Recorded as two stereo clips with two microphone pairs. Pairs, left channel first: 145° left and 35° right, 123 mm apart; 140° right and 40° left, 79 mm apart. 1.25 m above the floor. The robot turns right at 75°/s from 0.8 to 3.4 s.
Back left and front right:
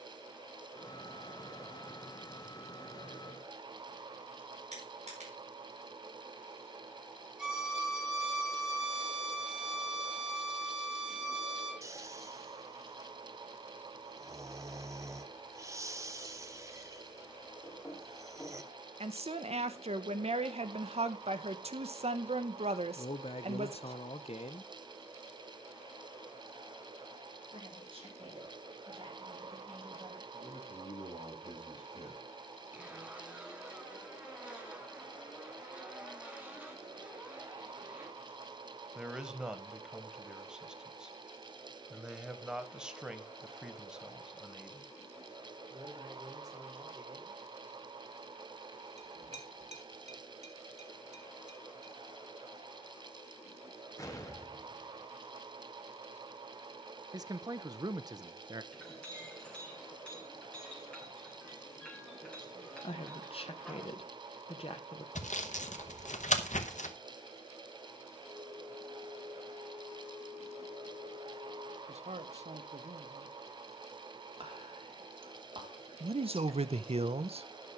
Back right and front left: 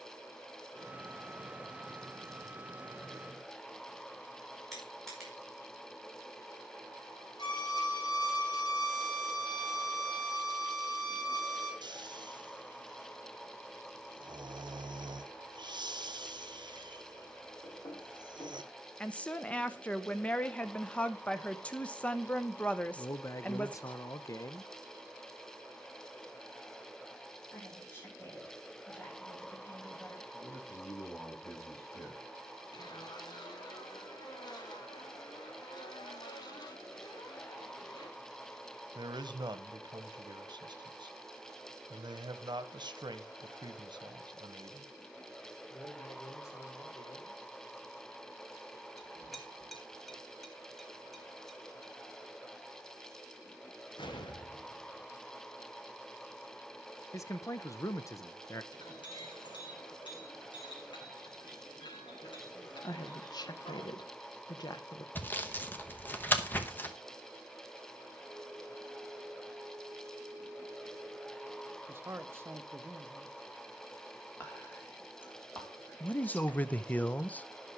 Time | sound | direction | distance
4.7 | crushing | 60° right | 6.5 m
7.4 | a violin | 120° right | 2.5 m
11.8 | snoring | 30° left | 0.6 m
17.6 | knocking | 150° right | 3 m
19.0 | a woman speaking | 65° right | 0.8 m
23.0 | a man speaking | 175° left | 0.6 m
27.5 | a woman speaking | 80° right | 5 m
30.3 | a man speaking | 60° right | 8 m
32.7 | a zipper | 110° right | 2 m
39.0 | a man speaking | 50° left | 0.9 m
45.7 | a man speaking | 95° right | 4 m
49.0 | a clink | 55° right | 1.7 m
54.0 | an explosion | 150° right | 1.4 m
57.1 | a man speaking | 90° right | 0.6 m
58.7 | a clink | 135° right | 4 m
62.8 | a woman speaking | 175° right | 1.0 m
65.2 | sawing | 150° left | 1.0 m
68.2 | a flute | 80° right | 2.5 m
71.9 | a man speaking | 20° right | 0.8 m
74.4 | whispering | 75° right | 3 m
76.0 | a man speaking | 70° right | 0.5 m